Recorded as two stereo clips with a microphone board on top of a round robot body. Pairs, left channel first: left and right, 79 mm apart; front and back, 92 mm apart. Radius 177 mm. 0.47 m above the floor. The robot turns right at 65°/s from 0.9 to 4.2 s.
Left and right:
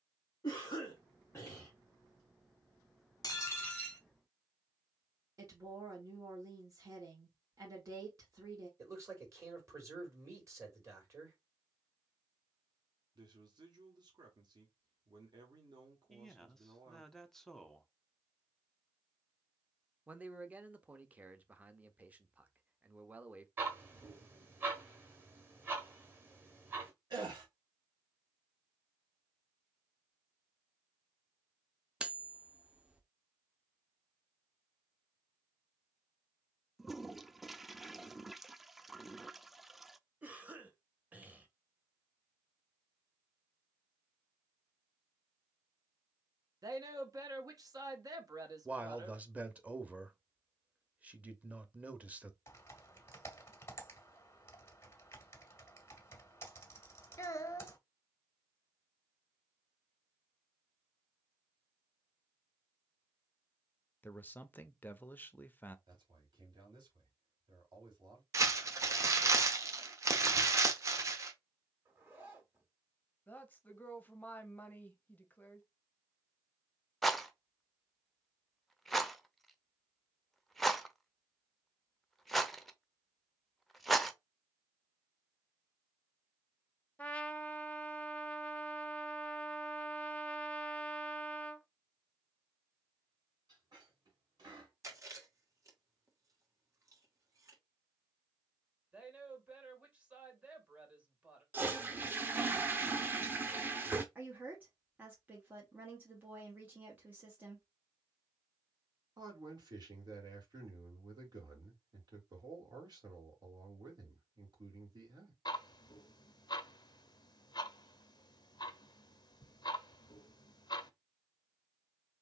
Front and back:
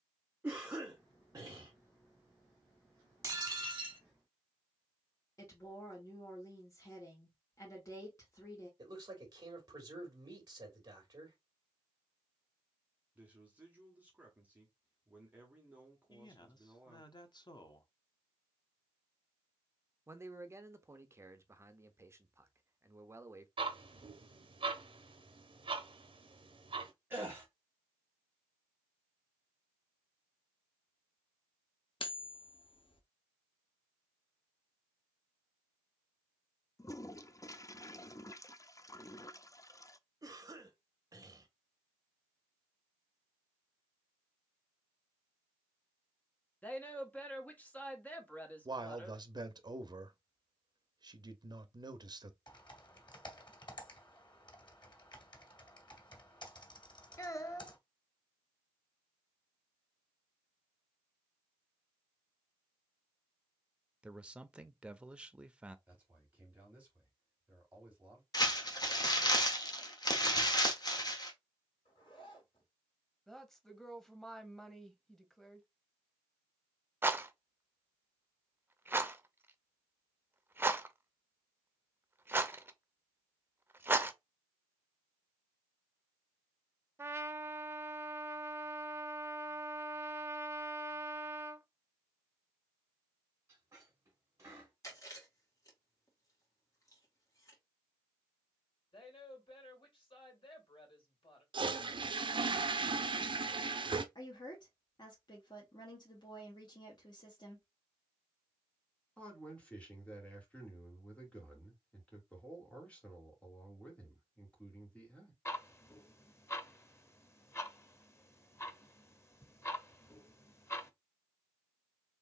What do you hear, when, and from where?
0.4 s a cough: 115° left, 1.6 m; by 1.7 s 165° left, 1.6 m
3.2 s dishes clattering: 130° left, 1.2 m; by 4.0 s straight behind, 1.2 m
5.4 s a woman speaking: 50° right, 2.0 m
8.8 s a man speaking: 135° right, 2.5 m
13.2 s a man speaking: 110° right, 1.6 m
16.1 s a man speaking: 5° left, 1.1 m
20.1 s a man speaking: 145° right, 0.9 m
23.6 s ticking: 155° right, 1.2 m
27.1 s a gasp: 110° right, 2.5 m
32.0 s cutlery clinking: 15° right, 0.8 m
36.8 s a toilet flushing: 5° right, 0.6 m
40.2 s a cough: 155° right, 1.4 m
46.6 s a woman speaking: 70° right, 1.5 m
48.6 s a man speaking: 155° right, 1.0 m
52.5 s typing on a keyboard: 30° left, 1.7 m
57.2 s a child speaking: 50° left, 1.1 m
64.0 s a man speaking: 115° left, 0.7 m
65.9 s a man speaking: 110° right, 3 m
68.3 s crumpling: 40° right, 1.2 m
71.8 s a zipper: 25° right, 2.5 m
73.3 s a woman speaking: 75° left, 1.2 m
77.0 s a rattle: 175° left, 0.8 m
87.0 s a trumpet: 145° left, 0.7 m
93.5 s a squeak: 120° right, 2.5 m
94.8 s chewing: 45° right, 2 m
98.9 s a woman speaking: 20° right, 2.5 m
101.5 s a toilet flushing: 155° right, 0.7 m
104.2 s a woman speaking: 25° right, 2.0 m
109.2 s a man speaking: 75° right, 2.5 m
115.5 s ticking: 60° left, 0.7 m